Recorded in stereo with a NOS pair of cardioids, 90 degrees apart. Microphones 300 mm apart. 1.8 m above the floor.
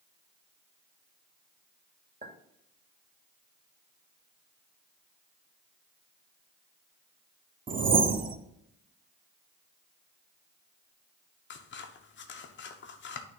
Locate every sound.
2.2 s a clink: 25° right, 2.5 m
7.7 s a whoosh: 30° right, 0.9 m
11.5 s scissors: 45° left, 1.1 m